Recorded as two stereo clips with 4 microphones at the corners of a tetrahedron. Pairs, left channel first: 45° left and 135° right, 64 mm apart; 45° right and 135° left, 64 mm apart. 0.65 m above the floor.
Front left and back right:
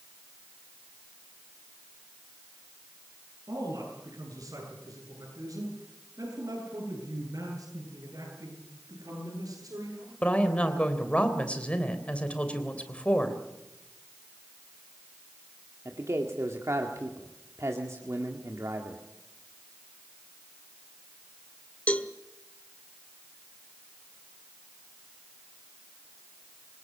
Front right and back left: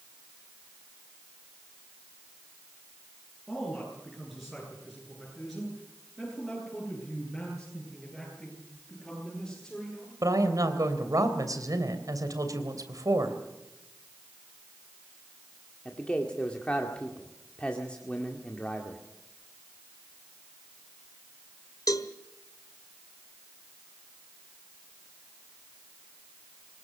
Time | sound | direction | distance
3.5 | a man speaking | 140° right | 8.5 m
10.2 | a woman speaking | 115° left | 3 m
15.8 | a man speaking | 115° right | 1.9 m
21.9 | a cowbell | 20° right | 1.2 m